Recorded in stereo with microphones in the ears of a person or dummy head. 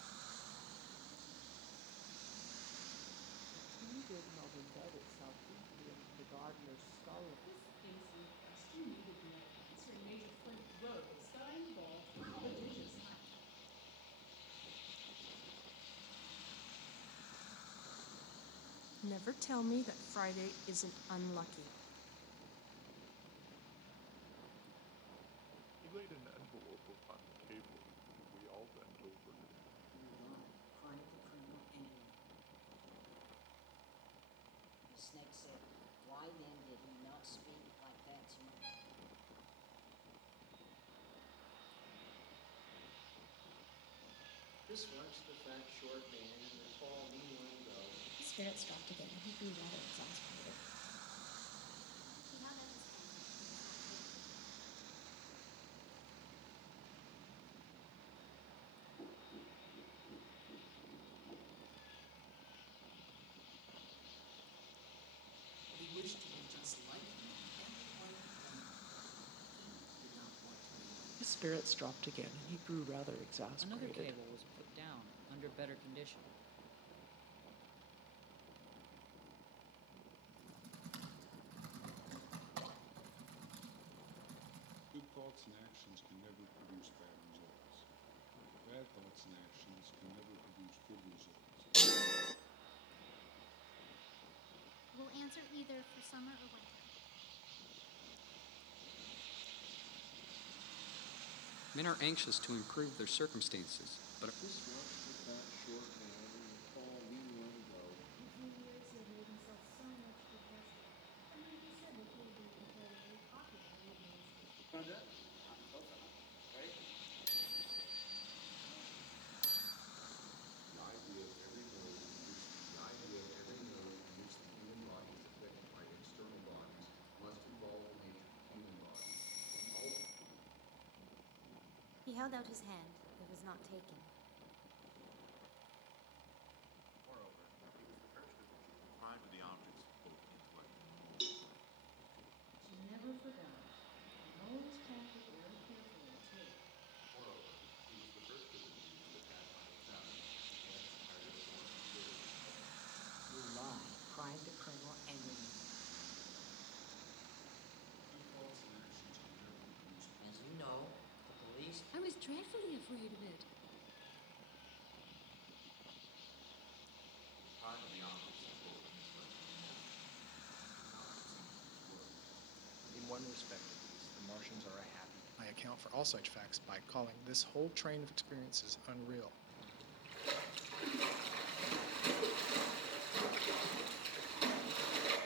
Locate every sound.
3.5 s a woman speaking: 30° right (ahead or behind), 1.0 m
7.5 s a woman speaking: 55° left (ahead or behind), 2 m
12.2 s an explosion: 15° right (ahead or behind), 3.5 m
19.0 s a woman speaking: 55° left (ahead or behind), 0.5 m
25.8 s a man speaking: 10° right (ahead or behind), 0.8 m
29.9 s a man speaking: 60° left (ahead or behind), 3.5 m
34.9 s a man speaking: 30° left (ahead or behind), 2.5 m
38.6 s a violin: 10° left (ahead or behind), 2 m
44.7 s a man speaking: 50° right (ahead or behind), 5 m
48.2 s a woman speaking: 45° left (ahead or behind), 1.5 m
52.3 s a woman speaking: 75° left (ahead or behind), 3.5 m
59.0 s tapping: 5° left (ahead or behind), 7 m
65.8 s a woman speaking: 80° right, 5.5 m
71.2 s a woman speaking: 10° right (ahead or behind), 1.0 m
73.6 s a man speaking: 40° right (ahead or behind), 0.6 m
80.3 s typing on a keyboard: 70° right (ahead or behind), 7 m
84.9 s a man speaking: 45° right (ahead or behind), 1.0 m
91.7 s a chime: 5° left (ahead or behind), 0.7 m
94.9 s a woman speaking: 65° left (ahead or behind), 0.9 m
101.7 s a man speaking: 65° left (ahead or behind), 0.5 m
104.4 s a man speaking: 55° left (ahead or behind), 2.5 m
108.2 s a woman speaking: 25° right (ahead or behind), 2 m
114.7 s a bicycle bell: 20° left (ahead or behind), 3 m
120.7 s a man speaking: 50° right (ahead or behind), 4 m
122.7 s a man speaking: 65° left (ahead or behind), 6 m
128.9 s a doorbell: 35° left (ahead or behind), 1.8 m
132.1 s a woman speaking: 55° right (ahead or behind), 1.0 m
137.0 s a man speaking: 60° right (ahead or behind), 3 m
138.8 s a man speaking: 80° left, 1.4 m
141.2 s a cowbell: centre (ahead or behind), 4 m
142.6 s a woman speaking: 60° right (ahead or behind), 3.5 m
147.1 s a man speaking: 50° right (ahead or behind), 5.5 m
153.3 s a man speaking: 5° right (ahead or behind), 2 m
158.1 s a man speaking: 80° right, 9.5 m
160.2 s a man speaking: 85° left, 2.5 m
161.9 s a woman speaking: 60° left (ahead or behind), 0.9 m
167.4 s a man speaking: 80° right, 8 m
172.9 s a man speaking: 5° right (ahead or behind), 1.6 m
175.4 s a man speaking: 60° right (ahead or behind), 0.6 m
179.5 s a splash: 30° right (ahead or behind), 5.5 m